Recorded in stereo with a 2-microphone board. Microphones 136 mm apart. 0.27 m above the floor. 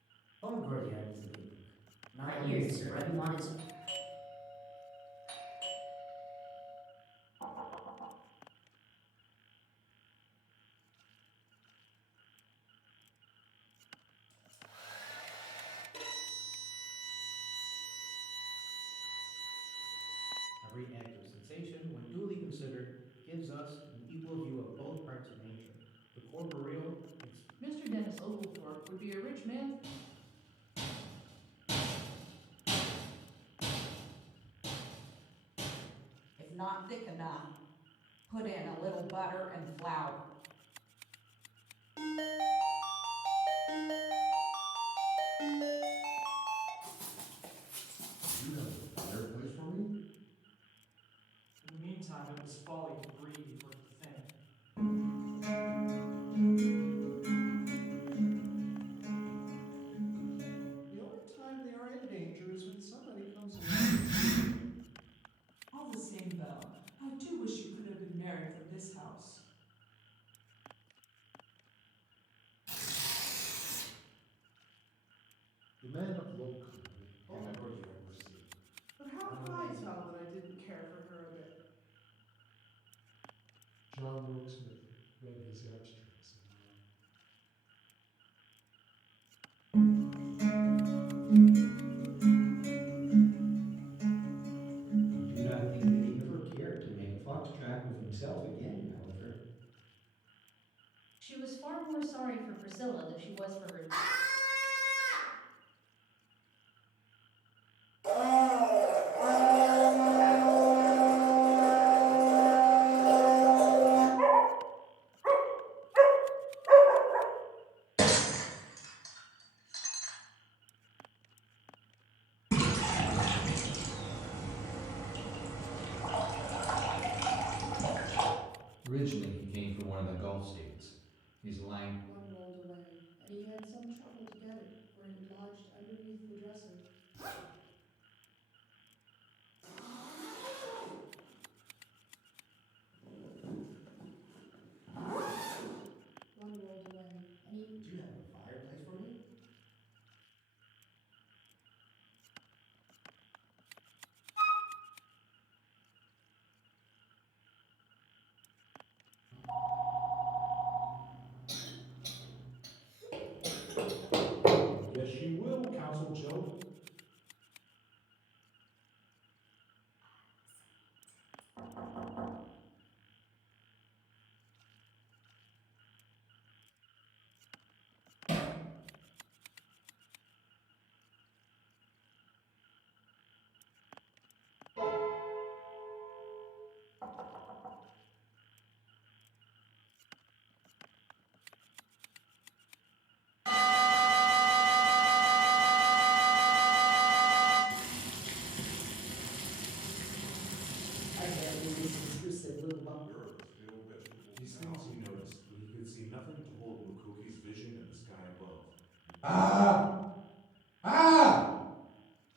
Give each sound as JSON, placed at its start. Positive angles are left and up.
{"t": 0.4, "sound": "a man speaking", "side_deg": -10, "distance_m": 1.6}
{"t": 2.3, "sound": "a man speaking", "side_deg": 30, "distance_m": 1.7}
{"t": 3.6, "sound": "a doorbell", "side_deg": 20, "distance_m": 1.7}
{"t": 7.4, "sound": "knocking", "side_deg": 50, "distance_m": 1.0}
{"t": 14.3, "sound": "a hair dryer", "side_deg": 30, "distance_m": 0.7}
{"t": 15.9, "sound": "a violin", "side_deg": 45, "distance_m": 0.6}
{"t": 20.6, "sound": "a man speaking", "side_deg": 10, "distance_m": 1.3}
{"t": 27.6, "sound": "a woman speaking", "side_deg": -20, "distance_m": 0.9}
{"t": 29.8, "sound": "a rattle", "side_deg": 55, "distance_m": 1.4}
{"t": 36.4, "sound": "a woman speaking", "side_deg": 10, "distance_m": 1.7}
{"t": 42.0, "sound": "a ringtone", "side_deg": -25, "distance_m": 0.6}
{"t": 46.8, "sound": "running footsteps", "side_deg": -20, "distance_m": 1.0}
{"t": 48.3, "sound": "a man speaking", "side_deg": 20, "distance_m": 1.3}
{"t": 51.6, "sound": "a man speaking", "side_deg": 5, "distance_m": 2.0}
{"t": 54.8, "sound": "a guitar", "side_deg": -15, "distance_m": 2.0}
{"t": 60.9, "sound": "a man speaking", "side_deg": 20, "distance_m": 0.9}
{"t": 63.5, "sound": "a phone buzzing", "side_deg": 35, "distance_m": 0.7}
{"t": 65.7, "sound": "a woman speaking", "side_deg": 45, "distance_m": 1.4}
{"t": 72.7, "sound": "tearing paper", "side_deg": 20, "distance_m": 0.6}
{"t": 75.8, "sound": "a man speaking", "side_deg": 30, "distance_m": 1.7}
{"t": 77.3, "sound": "a man speaking", "side_deg": -10, "distance_m": 1.8}
{"t": 79.0, "sound": "a woman speaking", "side_deg": 20, "distance_m": 1.2}
{"t": 83.9, "sound": "a man speaking", "side_deg": 5, "distance_m": 1.8}
{"t": 89.7, "sound": "a guitar", "side_deg": -20, "distance_m": 1.4}
{"t": 95.1, "sound": "a man speaking", "side_deg": 60, "distance_m": 1.9}
{"t": 101.2, "sound": "a woman speaking", "side_deg": 5, "distance_m": 1.4}
{"t": 103.9, "sound": "a scream", "side_deg": 25, "distance_m": 1.5}
{"t": 108.0, "sound": "a blender", "side_deg": 85, "distance_m": 1.2}
{"t": 114.2, "sound": "a dog barking", "side_deg": -5, "distance_m": 0.6}
{"t": 118.0, "sound": "breaking glass", "side_deg": 25, "distance_m": 1.0}
{"t": 122.5, "sound": "a splash", "side_deg": 20, "distance_m": 0.7}
{"t": 128.8, "sound": "a man speaking", "side_deg": -25, "distance_m": 1.5}
{"t": 132.1, "sound": "a woman speaking", "side_deg": -40, "distance_m": 1.7}
{"t": 137.1, "sound": "a zipper", "side_deg": -25, "distance_m": 0.7}
{"t": 139.6, "sound": "a zipper", "side_deg": 20, "distance_m": 0.8}
{"t": 146.3, "sound": "a woman speaking", "side_deg": -50, "distance_m": 2.0}
{"t": 147.8, "sound": "a man speaking", "side_deg": 40, "distance_m": 1.4}
{"t": 154.4, "sound": "a flute", "side_deg": 55, "distance_m": 0.7}
{"t": 159.3, "sound": "a phone ringing", "side_deg": -10, "distance_m": 0.7}
{"t": 161.5, "sound": "a cough", "side_deg": -25, "distance_m": 1.0}
{"t": 163.1, "sound": "running footsteps", "side_deg": -80, "distance_m": 1.0}
{"t": 164.7, "sound": "a man speaking", "side_deg": 50, "distance_m": 1.7}
{"t": 170.0, "sound": "whispering", "side_deg": 20, "distance_m": 1.0}
{"t": 171.6, "sound": "knocking", "side_deg": -35, "distance_m": 1.6}
{"t": 178.3, "sound": "hammering", "side_deg": 70, "distance_m": 0.7}
{"t": 184.8, "sound": "a piano", "side_deg": -55, "distance_m": 1.3}
{"t": 187.0, "sound": "knocking", "side_deg": -5, "distance_m": 0.7}
{"t": 193.4, "sound": "an alarm", "side_deg": -25, "distance_m": 1.9}
{"t": 197.7, "sound": "boiling", "side_deg": 90, "distance_m": 0.6}
{"t": 201.2, "sound": "a woman speaking", "side_deg": 50, "distance_m": 1.9}
{"t": 203.0, "sound": "a man speaking", "side_deg": -30, "distance_m": 1.9}
{"t": 204.4, "sound": "a man speaking", "side_deg": -45, "distance_m": 1.8}
{"t": 209.2, "sound": "a scream", "side_deg": 15, "distance_m": 1.3}